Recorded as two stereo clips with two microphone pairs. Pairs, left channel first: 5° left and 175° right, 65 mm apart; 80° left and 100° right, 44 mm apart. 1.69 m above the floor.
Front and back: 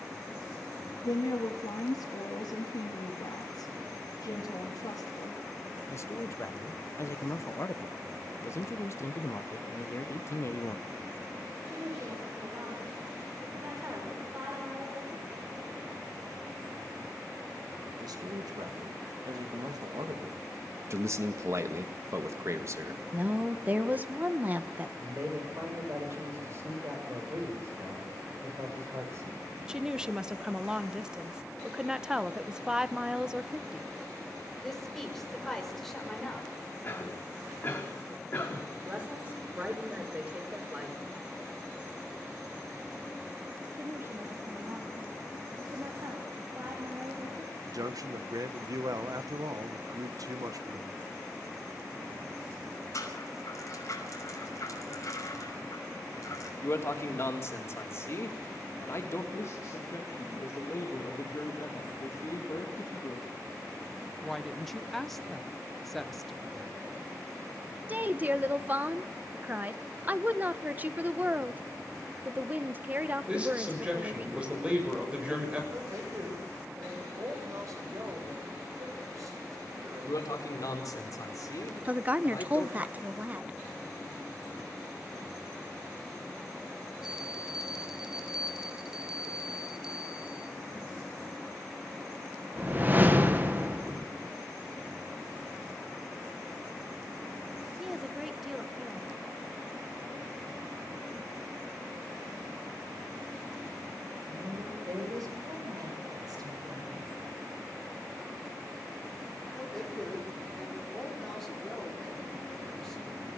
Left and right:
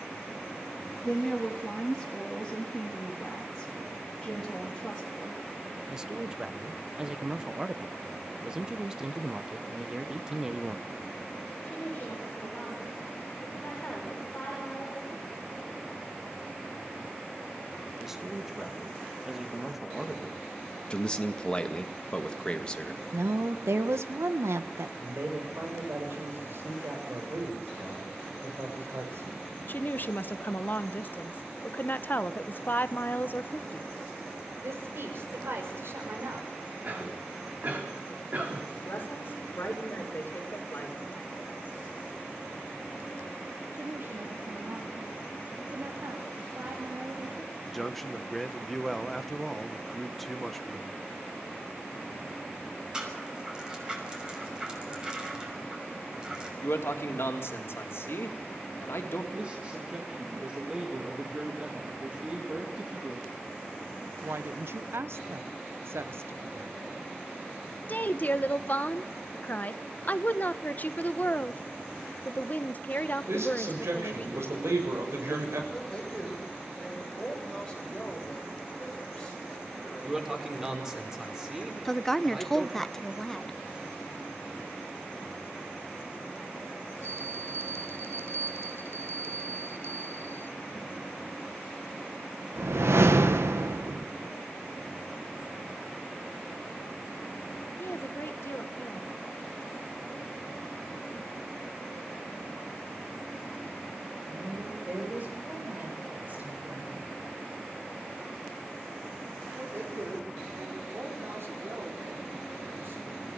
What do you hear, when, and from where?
1.0 s a woman speaking: 5° right, 3.5 m
5.9 s a man speaking: 30° right, 0.9 m
11.7 s a woman speaking: 140° left, 8 m
18.0 s a man speaking: 175° left, 3 m
20.9 s a man speaking: 145° left, 1.7 m
23.1 s a woman speaking: 110° right, 1.5 m
25.0 s a man speaking: 125° right, 7 m
29.7 s a woman speaking: 110° left, 1.0 m
34.6 s a woman speaking: 80° right, 5.5 m
36.8 s a cough: 55° right, 5 m
38.9 s a woman speaking: 120° left, 6.5 m
43.7 s a woman speaking: 125° right, 3.5 m
47.7 s a man speaking: 165° left, 1.3 m
52.9 s a rattle: 30° right, 6 m
56.6 s a man speaking: 55° left, 3.5 m
59.3 s a man speaking: 35° right, 3 m
64.2 s a woman speaking: 80° right, 1.2 m
67.9 s a woman speaking: 125° left, 1.2 m
73.3 s a man speaking: 100° right, 6.5 m
75.7 s a man speaking: 150° left, 8.5 m
80.0 s a man speaking: 25° right, 5 m
81.8 s a woman speaking: 150° left, 0.6 m
87.0 s a bell: 95° right, 2.5 m
92.6 s a whoosh: 110° right, 1.5 m
97.8 s a woman speaking: 100° left, 1.6 m
104.3 s a woman speaking: 150° right, 8.5 m
109.5 s a man speaking: 75° right, 6 m